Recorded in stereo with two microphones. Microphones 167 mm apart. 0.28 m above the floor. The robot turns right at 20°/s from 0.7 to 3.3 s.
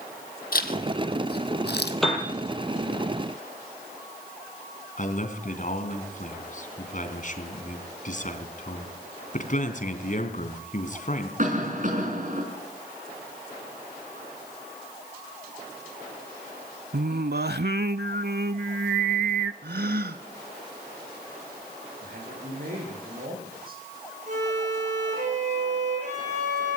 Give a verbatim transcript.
I left it all in flames, replied Monsieur in a decided tone. But glancing at the Emperor, he was frightened.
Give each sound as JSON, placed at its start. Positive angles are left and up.
{"t": 0.5, "sound": "a zipper", "side_deg": 60, "distance_m": 1.8}
{"t": 2.0, "sound": "a piano", "side_deg": 0, "distance_m": 6.0}
{"t": 5.0, "sound": "a man speaking", "side_deg": 50, "distance_m": 3.0}
{"t": 11.4, "sound": "a cough", "side_deg": -50, "distance_m": 3.5}
{"t": 16.9, "sound": "singing", "side_deg": -85, "distance_m": 0.5}
{"t": 19.6, "sound": "a gasp", "side_deg": -85, "distance_m": 1.1}
{"t": 22.0, "sound": "a man speaking", "side_deg": -60, "distance_m": 10.0}
{"t": 24.3, "sound": "a violin", "side_deg": -45, "distance_m": 8.5}